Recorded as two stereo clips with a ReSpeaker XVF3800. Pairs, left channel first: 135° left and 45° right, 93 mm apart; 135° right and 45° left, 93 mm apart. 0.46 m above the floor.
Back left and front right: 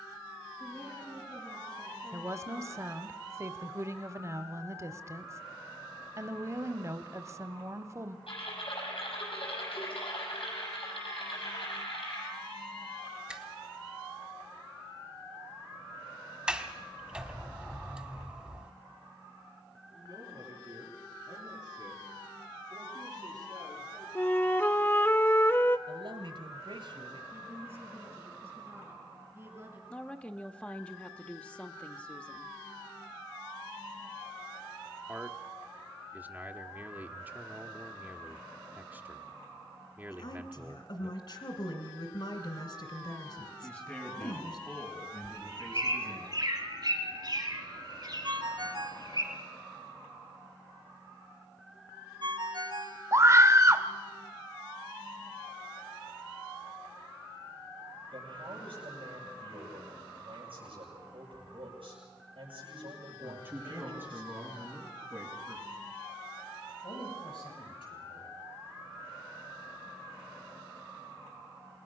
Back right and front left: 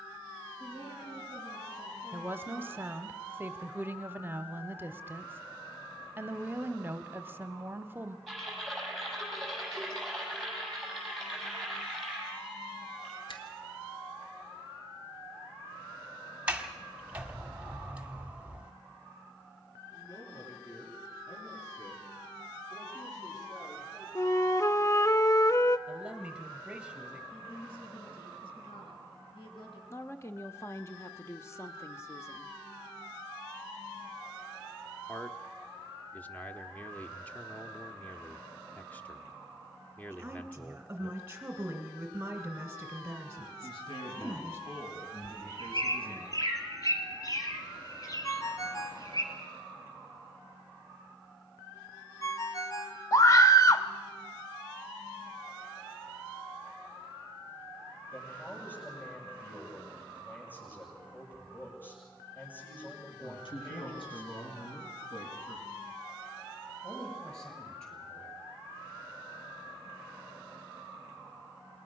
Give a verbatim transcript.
There was no sound save the hooting of an owl in the distance and the wailing note of some mournful find you have to do something, Susan. Art is neither merely internal nor merely external, merely Idea mental. Of my troubling you with my domestic embarrassments. He stared down full into the face of his image. Then how does the man feel when he glances at open books and sees only blank two carrots from Rob's number? Quake for only for a second or two, however.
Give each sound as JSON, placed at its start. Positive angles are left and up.
{"t": 0.6, "sound": "a woman speaking", "azimuth_deg": -160, "distance_m": 8.0}
{"t": 2.1, "sound": "a woman speaking", "azimuth_deg": -10, "distance_m": 0.9}
{"t": 8.3, "sound": "typing on a keyboard", "azimuth_deg": 135, "distance_m": 6.0}
{"t": 13.3, "sound": "a finger snap", "azimuth_deg": -125, "distance_m": 1.9}
{"t": 16.5, "sound": "a sliding door", "azimuth_deg": 10, "distance_m": 1.4}
{"t": 19.9, "sound": "a man speaking", "azimuth_deg": -90, "distance_m": 6.5}
{"t": 24.1, "sound": "a flute", "azimuth_deg": -170, "distance_m": 0.7}
{"t": 25.9, "sound": "a man speaking", "azimuth_deg": -35, "distance_m": 2.0}
{"t": 27.3, "sound": "a woman speaking", "azimuth_deg": -110, "distance_m": 6.0}
{"t": 29.9, "sound": "a woman speaking", "azimuth_deg": -160, "distance_m": 0.9}
{"t": 35.1, "sound": "a man speaking", "azimuth_deg": -90, "distance_m": 1.0}
{"t": 40.1, "sound": "a woman speaking", "azimuth_deg": 115, "distance_m": 2.0}
{"t": 43.6, "sound": "a man speaking", "azimuth_deg": -155, "distance_m": 4.0}
{"t": 45.2, "sound": "a bird", "azimuth_deg": -85, "distance_m": 2.5}
{"t": 48.2, "sound": "a ringtone", "azimuth_deg": -80, "distance_m": 2.0}
{"t": 53.1, "sound": "a scream", "azimuth_deg": -90, "distance_m": 1.2}
{"t": 58.1, "sound": "a man speaking", "azimuth_deg": -70, "distance_m": 8.0}
{"t": 63.2, "sound": "a man speaking", "azimuth_deg": -115, "distance_m": 6.0}
{"t": 66.8, "sound": "a man speaking", "azimuth_deg": 140, "distance_m": 7.5}